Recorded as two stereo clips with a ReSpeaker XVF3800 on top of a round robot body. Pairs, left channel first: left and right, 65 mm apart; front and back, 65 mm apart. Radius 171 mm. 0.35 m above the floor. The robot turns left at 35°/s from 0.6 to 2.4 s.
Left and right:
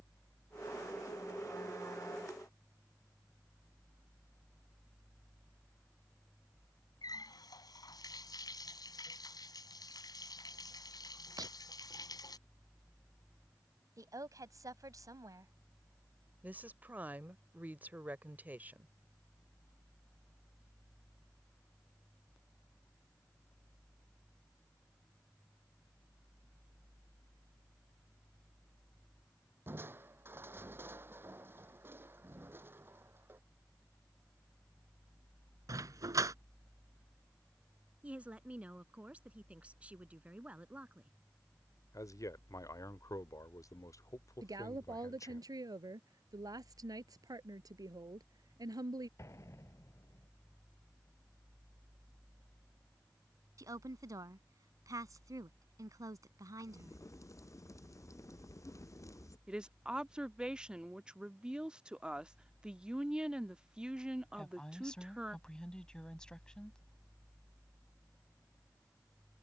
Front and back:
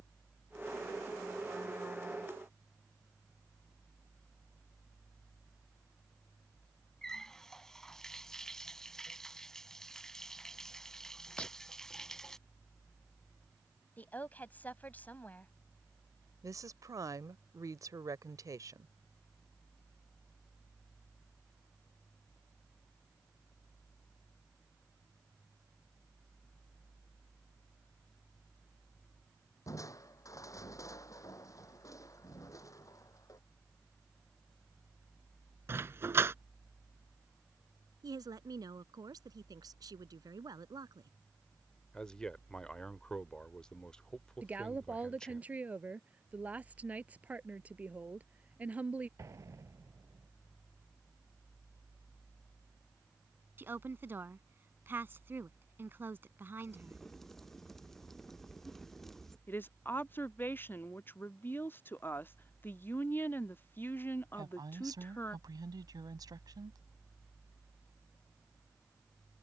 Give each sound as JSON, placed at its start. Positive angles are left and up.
{"t": 7.0, "sound": "a running tap", "azimuth_deg": 85}
{"t": 11.4, "sound": "tapping", "azimuth_deg": -75}
{"t": 14.0, "sound": "a woman speaking", "azimuth_deg": -65}
{"t": 16.4, "sound": "a woman speaking", "azimuth_deg": -155}
{"t": 29.7, "sound": "crushing", "azimuth_deg": -35}
{"t": 35.7, "sound": "a dog barking", "azimuth_deg": -125}
{"t": 38.0, "sound": "a woman speaking", "azimuth_deg": -160}
{"t": 41.9, "sound": "a man speaking", "azimuth_deg": 80}
{"t": 44.4, "sound": "a woman speaking", "azimuth_deg": -110}
{"t": 49.2, "sound": "an explosion", "azimuth_deg": 135}
{"t": 53.6, "sound": "a woman speaking", "azimuth_deg": -120}
{"t": 56.6, "sound": "a crack", "azimuth_deg": 85}
{"t": 59.5, "sound": "a woman speaking", "azimuth_deg": -25}
{"t": 64.4, "sound": "a woman speaking", "azimuth_deg": 165}